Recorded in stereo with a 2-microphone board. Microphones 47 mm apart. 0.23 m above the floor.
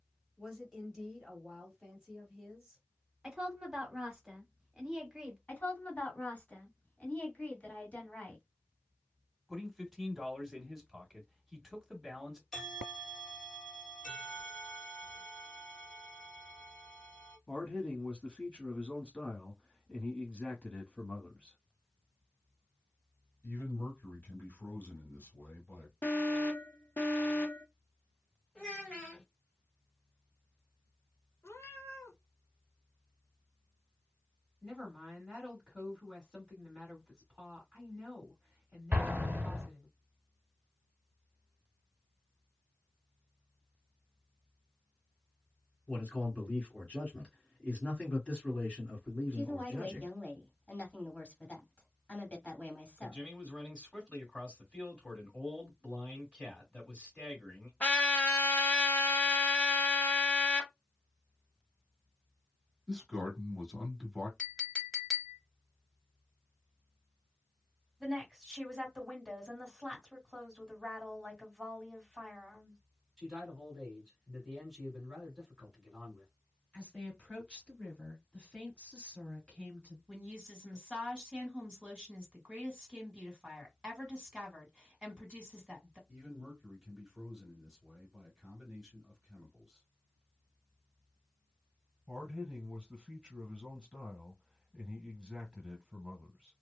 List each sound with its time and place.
0.4 s a woman speaking: 15° right (ahead or behind), 1.6 m
3.2 s a woman speaking: 20° right (ahead or behind), 1.1 m
5.5 s a woman speaking: 30° left (ahead or behind), 1.4 m
9.5 s a man speaking: 10° right (ahead or behind), 1.0 m
12.5 s a bell: 5° left (ahead or behind), 1.2 m
17.5 s a man speaking: 20° left (ahead or behind), 1.0 m
23.4 s a man speaking: 25° left (ahead or behind), 1.4 m
26.0 s an alarm: 35° left (ahead or behind), 0.8 m
28.6 s a child speaking: 20° left (ahead or behind), 1.7 m
31.4 s a cat meowing: 75° left (ahead or behind), 0.9 m
34.6 s a woman speaking: 10° right (ahead or behind), 1.4 m
38.9 s an explosion: 40° right (ahead or behind), 0.8 m
45.9 s a man speaking: 20° left (ahead or behind), 1.9 m
49.3 s a woman speaking: 25° left (ahead or behind), 1.3 m
53.0 s a man speaking: 20° left (ahead or behind), 1.7 m
57.8 s a trumpet: 25° left (ahead or behind), 0.6 m
62.9 s a man speaking: 5° right (ahead or behind), 1.5 m
64.4 s a clink: 15° left (ahead or behind), 0.6 m
68.0 s a woman speaking: 20° right (ahead or behind), 1.8 m
73.2 s a man speaking: 5° right (ahead or behind), 1.6 m
76.7 s a woman speaking: 20° left (ahead or behind), 1.6 m
80.1 s a woman speaking: 20° right (ahead or behind), 1.5 m
86.1 s a man speaking: 15° right (ahead or behind), 1.2 m
92.1 s a man speaking: 20° right (ahead or behind), 1.1 m